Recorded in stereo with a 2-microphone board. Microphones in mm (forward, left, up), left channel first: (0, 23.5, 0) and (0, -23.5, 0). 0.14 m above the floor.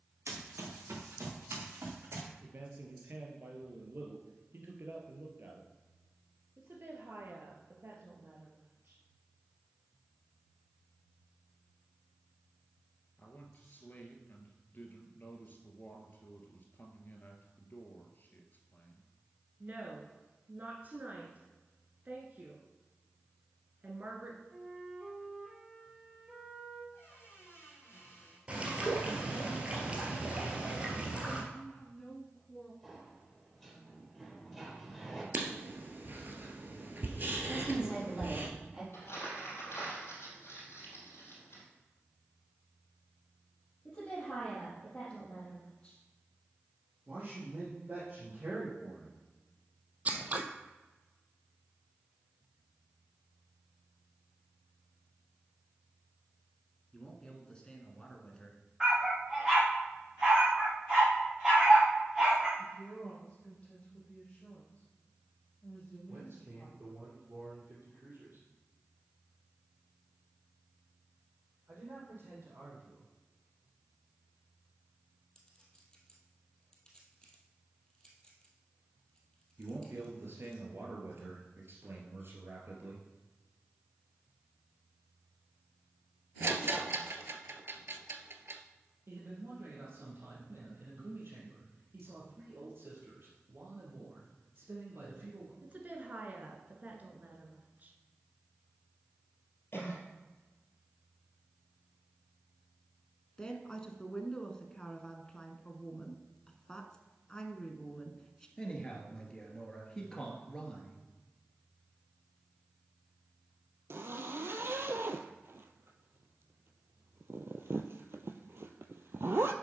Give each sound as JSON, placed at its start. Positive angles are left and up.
{"t": 0.3, "sound": "running footsteps", "side_deg": -75, "distance_m": 4.0}
{"t": 2.4, "sound": "a man speaking", "side_deg": -55, "distance_m": 2.5}
{"t": 6.6, "sound": "a woman speaking", "side_deg": -60, "distance_m": 2.5}
{"t": 13.2, "sound": "a man speaking", "side_deg": 45, "distance_m": 2.0}
{"t": 19.6, "sound": "a woman speaking", "side_deg": -40, "distance_m": 1.6}
{"t": 24.5, "sound": "a flute", "side_deg": -10, "distance_m": 3.0}
{"t": 26.9, "sound": "a squeak", "side_deg": 60, "distance_m": 3.0}
{"t": 28.5, "sound": "a bird", "side_deg": -30, "distance_m": 2.5}
{"t": 31.5, "sound": "a woman speaking", "side_deg": 20, "distance_m": 1.2}
{"t": 32.8, "sound": "a sliding door", "side_deg": 0, "distance_m": 3.5}
{"t": 35.3, "sound": "writing", "side_deg": -50, "distance_m": 1.6}
{"t": 37.5, "sound": "a woman speaking", "side_deg": -15, "distance_m": 5.0}
{"t": 38.9, "sound": "crumpling", "side_deg": 65, "distance_m": 3.5}
{"t": 43.9, "sound": "a woman speaking", "side_deg": 20, "distance_m": 4.0}
{"t": 47.1, "sound": "a man speaking", "side_deg": -35, "distance_m": 3.0}
{"t": 50.0, "sound": "scissors", "side_deg": -35, "distance_m": 1.0}
{"t": 56.9, "sound": "a man speaking", "side_deg": 20, "distance_m": 1.7}
{"t": 58.8, "sound": "a dog barking", "side_deg": -10, "distance_m": 4.0}
{"t": 62.6, "sound": "a woman speaking", "side_deg": 25, "distance_m": 3.0}
{"t": 66.1, "sound": "a man speaking", "side_deg": -60, "distance_m": 5.0}
{"t": 71.7, "sound": "a man speaking", "side_deg": -60, "distance_m": 5.0}
{"t": 75.3, "sound": "a clink", "side_deg": 20, "distance_m": 2.0}
{"t": 79.6, "sound": "a man speaking", "side_deg": -60, "distance_m": 2.5}
{"t": 86.4, "sound": "a rattle", "side_deg": -60, "distance_m": 0.9}
{"t": 89.1, "sound": "a man speaking", "side_deg": -60, "distance_m": 3.5}
{"t": 95.6, "sound": "a woman speaking", "side_deg": -40, "distance_m": 1.8}
{"t": 99.7, "sound": "a cough", "side_deg": 55, "distance_m": 3.5}
{"t": 103.4, "sound": "a woman speaking", "side_deg": 15, "distance_m": 1.1}
{"t": 108.6, "sound": "a man speaking", "side_deg": 20, "distance_m": 2.5}
{"t": 113.9, "sound": "a zipper", "side_deg": -65, "distance_m": 0.7}